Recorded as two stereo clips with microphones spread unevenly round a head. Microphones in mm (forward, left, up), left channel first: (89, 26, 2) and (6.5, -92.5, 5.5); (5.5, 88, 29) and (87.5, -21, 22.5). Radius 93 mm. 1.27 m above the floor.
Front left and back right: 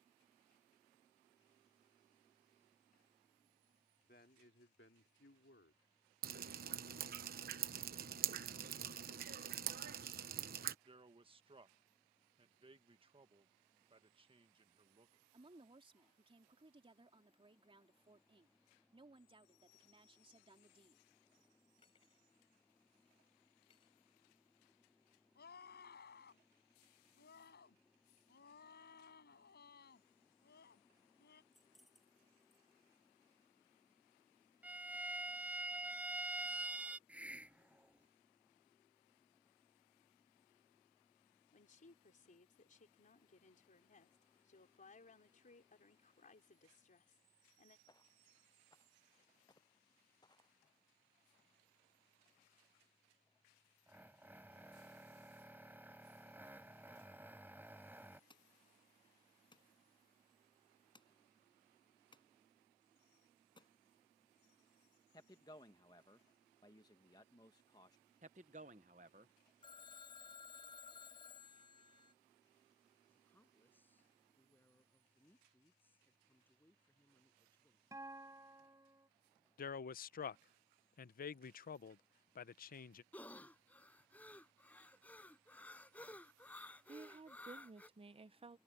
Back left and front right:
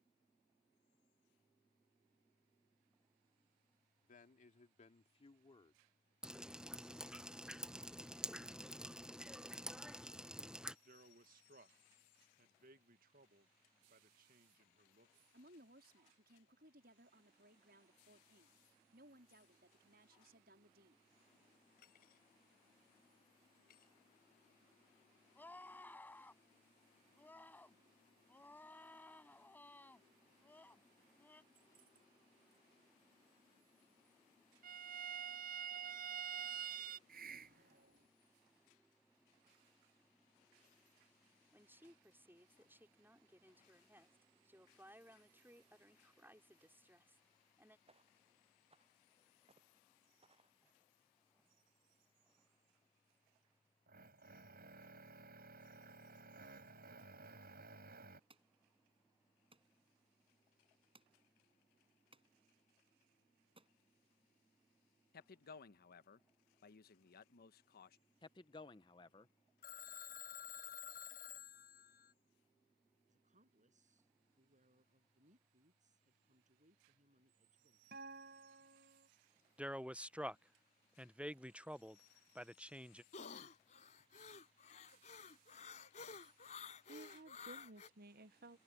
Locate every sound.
4.0 s a man speaking: 105° left; by 5.8 s 70° left
6.2 s dripping: 135° right
10.8 s a man speaking: 75° right
15.3 s a woman speaking: 70° right
21.8 s cutlery clinking: 120° left
25.4 s a scream: 50° left
31.5 s keys jangling: 35° right
34.6 s a violin: 45° right
37.1 s a hiss: 45° right
41.5 s a woman speaking: 25° left
47.9 s footsteps: 10° right; by 50.5 s 5° right
53.9 s a drill: 50° right
58.3 s an alarm: 5° right
65.1 s a man speaking: 125° left
68.2 s a man speaking: 170° right
69.6 s a phone ringing: 120° left
73.1 s a woman speaking: 20° right
77.9 s a guitar: 60° right
79.6 s a man speaking: 30° left
83.1 s breathing: 135° left
86.9 s a woman speaking: 70° right